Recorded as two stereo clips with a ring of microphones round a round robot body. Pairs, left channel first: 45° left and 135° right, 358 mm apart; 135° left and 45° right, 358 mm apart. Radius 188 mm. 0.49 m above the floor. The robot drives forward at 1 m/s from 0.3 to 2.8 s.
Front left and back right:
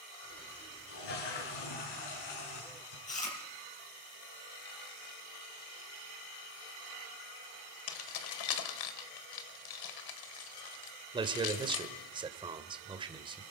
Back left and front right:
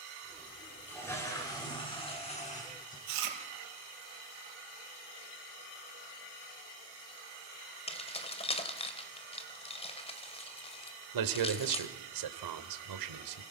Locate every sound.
0.9 s a toilet flushing: 50° left, 7 m; by 3.0 s 65° left, 6 m
3.1 s chewing: 25° right, 5.5 m
7.9 s keys jangling: 60° left, 1.9 m
11.1 s a man speaking: 60° right, 2.5 m